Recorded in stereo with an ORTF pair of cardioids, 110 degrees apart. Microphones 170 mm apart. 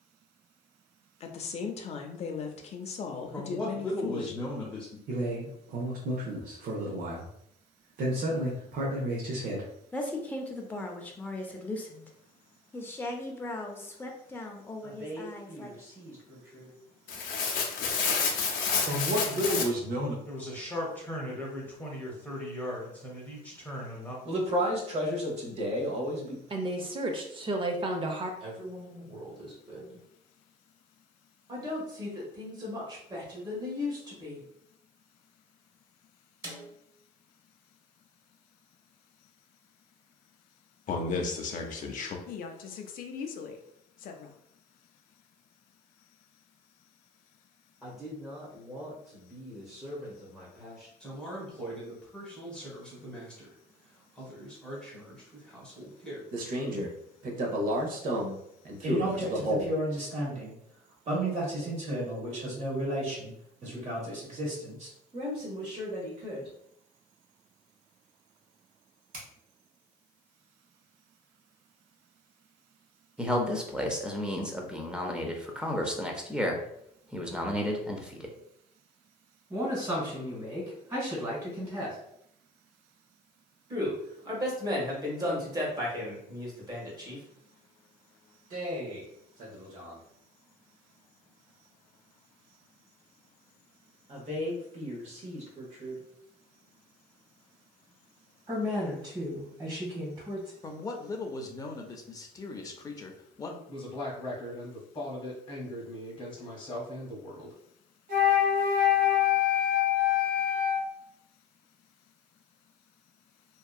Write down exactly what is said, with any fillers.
At the same time, they left King Saul, who did what little was known of his... He lay almost motionless for a little while. Then suddenly, partly raised his head. Thus he came to the bar which Marius had loosened. His shaggy brows swept down over his eyes like... From what little was known, there was a sharp turn at every twenty or thirty yards, and at each turn enough. Will the prized treasures of today always be... And they searched till they found a heart... Everyone in the world is been. I don't see that things are much better than they used to be. On this, the sacristan shrugged. He ought to succeed easily, said Ron. I did not want to be the servant of my passion. Some are employed in the personal service of the master. Others are charged with household care. The stranger picked up a large stone and threw it into the hole. In object of the pure understanding, only that is internal which has no relation as regards its existence. Remsen was sure that he could. He held this place as a means of being nominated for Congress the next year. He was nominated and defeated. One assumption you make, I should like to contest. True, our best men have been done to death by him, mused the bandit chief. Day, said Little John. A vague fear seized Gertrude. Her manner, too, as she came towards him. From what little was known of this mysterious creature, one was a black record, and the thought of it angered me against myself and the world.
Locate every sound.
1.2 s a woman speaking: 40° left, 0.5 m
3.3 s a man speaking: 10° left, 0.7 m
5.1 s a man speaking: 70° right, 0.7 m
9.9 s a woman speaking: 10° left, 0.6 m
12.7 s a woman speaking: 15° left, 0.6 m
14.8 s a woman speaking: 20° right, 1.8 m
17.1 s tearing paper: 60° left, 0.6 m
18.9 s a man speaking: 60° right, 0.8 m
20.2 s a man speaking: 10° left, 0.8 m
24.2 s a man speaking: 40° right, 1.0 m
26.5 s a woman speaking: 30° right, 0.6 m
28.4 s a woman speaking: 35° right, 1.6 m
31.5 s a woman speaking: 25° right, 1.2 m
36.4 s a snare drum: 25° right, 1.0 m
40.9 s a man speaking: 50° left, 0.6 m
42.3 s a woman speaking: 55° left, 0.5 m
47.8 s a man speaking: straight ahead, 0.9 m
51.0 s a man speaking: 5° left, 1.1 m
56.3 s a man speaking: 55° right, 0.8 m
58.8 s a man speaking: 45° right, 1.4 m
65.1 s a woman speaking: 25° right, 0.9 m
69.1 s a finger snap: 50° right, 1.3 m
73.2 s a man speaking: 5° right, 0.6 m
79.5 s a man speaking: 25° right, 1.9 m
83.7 s a man speaking: 25° right, 1.3 m
88.5 s a man speaking: 60° right, 1.1 m
94.1 s a woman speaking: 40° right, 1.0 m
98.5 s a woman speaking: 25° right, 1.8 m
100.6 s a man speaking: 20° left, 0.5 m
103.7 s a man speaking: 25° left, 0.9 m
108.1 s a flute: 55° right, 1.0 m